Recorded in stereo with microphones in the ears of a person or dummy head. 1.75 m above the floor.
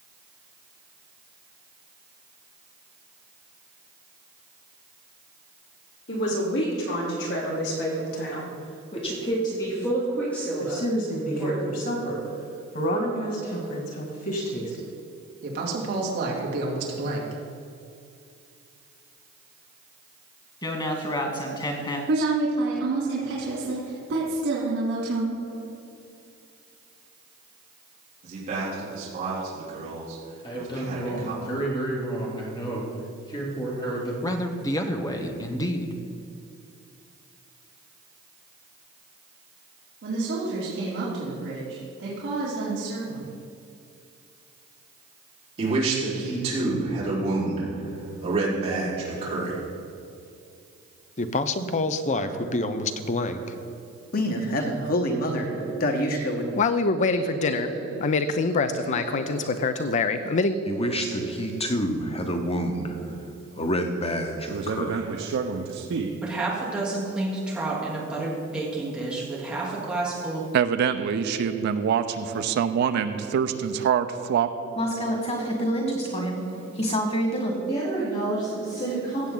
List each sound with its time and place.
6.1 s a man speaking: 75° left (ahead or behind), 4 m; by 11.6 s 5° right (ahead or behind), 4.5 m
10.6 s a woman speaking: 50° left (ahead or behind), 2.5 m
15.4 s a man speaking: 60° right (ahead or behind), 3 m
20.6 s a man speaking: 30° left (ahead or behind), 1.6 m
22.1 s a woman speaking: 80° right, 3 m
28.2 s a man speaking: 45° right (ahead or behind), 3 m
30.4 s a man speaking: 30° left (ahead or behind), 3.5 m
34.2 s a man speaking: 25° left (ahead or behind), 1.0 m
40.0 s a woman speaking: 70° right (ahead or behind), 3 m
45.6 s a man speaking: 35° right (ahead or behind), 4 m
51.2 s a man speaking: 45° left (ahead or behind), 0.7 m
54.1 s a man speaking: 55° left (ahead or behind), 1.5 m
56.6 s a man speaking: 45° left (ahead or behind), 0.5 m
60.6 s a man speaking: 35° left (ahead or behind), 1.0 m
64.5 s a man speaking: 70° right (ahead or behind), 0.8 m
66.2 s a woman speaking: centre (ahead or behind), 3 m
70.5 s a man speaking: 65° right (ahead or behind), 0.7 m
74.8 s a woman speaking: 35° left (ahead or behind), 1.7 m
77.7 s a woman speaking: 40° left (ahead or behind), 4 m